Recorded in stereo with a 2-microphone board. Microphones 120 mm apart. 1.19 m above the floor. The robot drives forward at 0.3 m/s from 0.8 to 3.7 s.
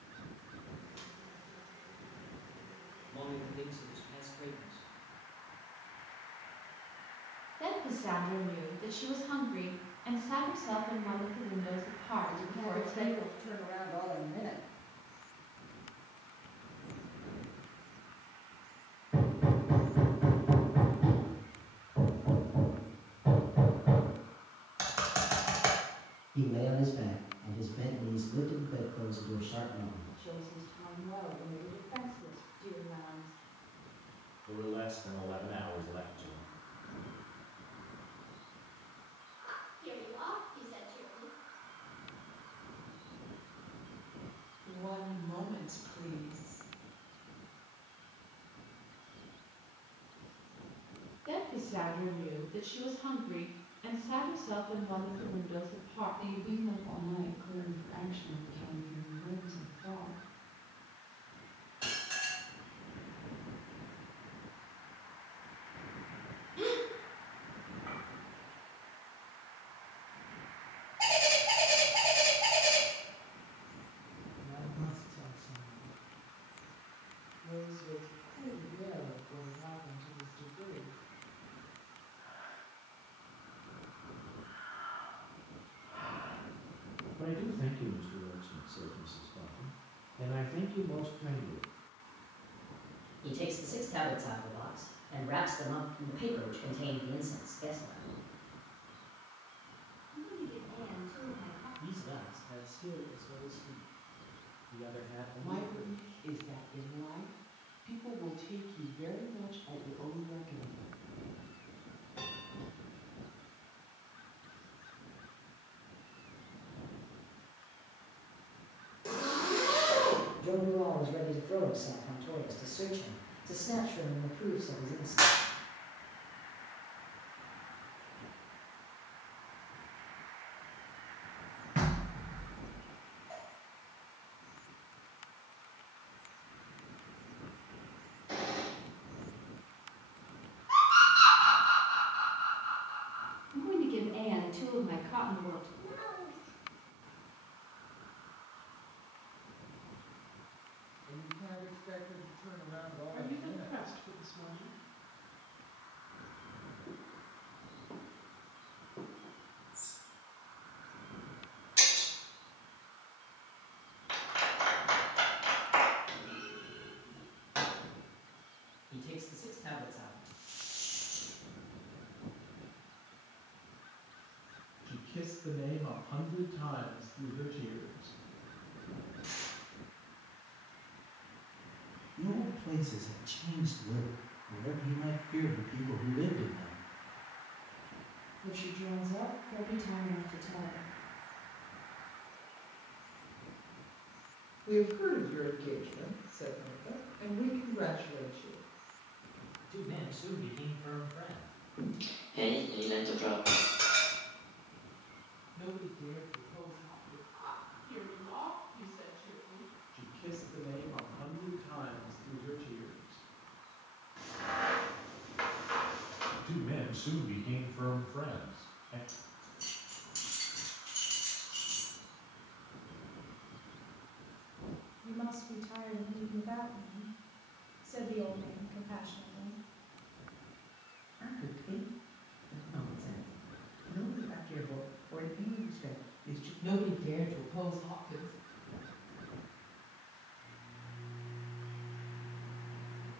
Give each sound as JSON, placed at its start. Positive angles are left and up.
{"t": 1.0, "sound": "a ringtone", "side_deg": -60, "distance_m": 0.9}
{"t": 3.1, "sound": "a man speaking", "side_deg": 55, "distance_m": 0.9}
{"t": 7.6, "sound": "a woman speaking", "side_deg": 10, "distance_m": 0.9}
{"t": 12.3, "sound": "a woman speaking", "side_deg": 15, "distance_m": 0.6}
{"t": 19.1, "sound": "hammering", "side_deg": -10, "distance_m": 1.4}
{"t": 24.8, "sound": "typing on a keyboard", "side_deg": -25, "distance_m": 0.5}
{"t": 26.3, "sound": "a man speaking", "side_deg": -35, "distance_m": 1.6}
{"t": 30.0, "sound": "a woman speaking", "side_deg": 45, "distance_m": 1.0}
{"t": 34.5, "sound": "a man speaking", "side_deg": -55, "distance_m": 1.0}
{"t": 39.4, "sound": "a woman speaking", "side_deg": -35, "distance_m": 1.7}
{"t": 44.6, "sound": "a woman speaking", "side_deg": -55, "distance_m": 1.4}
{"t": 51.3, "sound": "a woman speaking", "side_deg": -80, "distance_m": 1.2}
{"t": 56.2, "sound": "a woman speaking", "side_deg": -40, "distance_m": 1.1}
{"t": 61.8, "sound": "dishes clattering", "side_deg": -45, "distance_m": 1.1}
{"t": 66.6, "sound": "a gasp", "side_deg": -15, "distance_m": 0.9}
{"t": 67.9, "sound": "a clink", "side_deg": -40, "distance_m": 1.8}
{"t": 71.0, "sound": "a bird", "side_deg": -35, "distance_m": 1.9}
{"t": 74.4, "sound": "a man speaking", "side_deg": -20, "distance_m": 0.9}
{"t": 77.4, "sound": "a woman speaking", "side_deg": 30, "distance_m": 1.0}
{"t": 82.2, "sound": "breathing", "side_deg": 20, "distance_m": 0.9}
{"t": 87.2, "sound": "a man speaking", "side_deg": -30, "distance_m": 0.8}
{"t": 93.2, "sound": "a man speaking", "side_deg": -65, "distance_m": 1.3}
{"t": 100.1, "sound": "a woman speaking", "side_deg": -40, "distance_m": 0.9}
{"t": 101.8, "sound": "a man speaking", "side_deg": -85, "distance_m": 0.8}
{"t": 105.4, "sound": "a woman speaking", "side_deg": -5, "distance_m": 0.9}
{"t": 112.2, "sound": "a bell", "side_deg": 15, "distance_m": 0.7}
{"t": 119.0, "sound": "a zipper", "side_deg": 40, "distance_m": 0.5}
{"t": 120.4, "sound": "a man speaking", "side_deg": 40, "distance_m": 0.8}
{"t": 125.2, "sound": "a clap", "side_deg": -30, "distance_m": 0.6}
{"t": 131.8, "sound": "knocking", "side_deg": -85, "distance_m": 0.7}
{"t": 133.3, "sound": "dripping", "side_deg": -25, "distance_m": 1.5}
{"t": 138.3, "sound": "a gunshot", "side_deg": -45, "distance_m": 1.5}
{"t": 140.7, "sound": "a scream", "side_deg": 30, "distance_m": 1.3}
{"t": 143.5, "sound": "a woman speaking", "side_deg": -60, "distance_m": 0.8}
{"t": 145.8, "sound": "a child speaking", "side_deg": 70, "distance_m": 0.5}
{"t": 151.1, "sound": "a woman speaking", "side_deg": -10, "distance_m": 0.8}
{"t": 153.1, "sound": "a woman speaking", "side_deg": -80, "distance_m": 0.7}
{"t": 156.9, "sound": "footsteps", "side_deg": -25, "distance_m": 1.6}
{"t": 159.7, "sound": "a bird", "side_deg": -25, "distance_m": 1.6}
{"t": 161.8, "sound": "breaking glass", "side_deg": -25, "distance_m": 1.1}
{"t": 164.1, "sound": "a clap", "side_deg": -50, "distance_m": 1.8}
{"t": 166.1, "sound": "a clunk", "side_deg": -20, "distance_m": 1.0}
{"t": 168.9, "sound": "a man speaking", "side_deg": 20, "distance_m": 1.6}
{"t": 170.2, "sound": "a rattle", "side_deg": -45, "distance_m": 1.0}
{"t": 174.8, "sound": "a man speaking", "side_deg": 35, "distance_m": 1.5}
{"t": 179.2, "sound": "tearing paper", "side_deg": 30, "distance_m": 1.4}
{"t": 182.2, "sound": "a man speaking", "side_deg": -80, "distance_m": 1.3}
{"t": 188.4, "sound": "a woman speaking", "side_deg": -65, "distance_m": 1.1}
{"t": 194.7, "sound": "a woman speaking", "side_deg": 55, "distance_m": 0.7}
{"t": 199.7, "sound": "a man speaking", "side_deg": 35, "distance_m": 1.1}
{"t": 201.8, "sound": "singing", "side_deg": 55, "distance_m": 0.7}
{"t": 203.4, "sound": "dishes clattering", "side_deg": -50, "distance_m": 1.7}
{"t": 205.6, "sound": "a woman speaking", "side_deg": 25, "distance_m": 1.5}
{"t": 207.3, "sound": "a woman speaking", "side_deg": -40, "distance_m": 1.9}
{"t": 209.9, "sound": "a man speaking", "side_deg": 15, "distance_m": 0.8}
{"t": 214.2, "sound": "a crack", "side_deg": 5, "distance_m": 0.6}
{"t": 216.4, "sound": "a man speaking", "side_deg": 25, "distance_m": 0.9}
{"t": 219.1, "sound": "keys jangling", "side_deg": 30, "distance_m": 1.5}
{"t": 225.0, "sound": "a woman speaking", "side_deg": -25, "distance_m": 0.5}
{"t": 231.2, "sound": "a man speaking", "side_deg": 15, "distance_m": 0.9}
{"t": 236.6, "sound": "a woman speaking", "side_deg": 25, "distance_m": 1.5}
{"t": 240.4, "sound": "a microwave", "side_deg": 10, "distance_m": 1.0}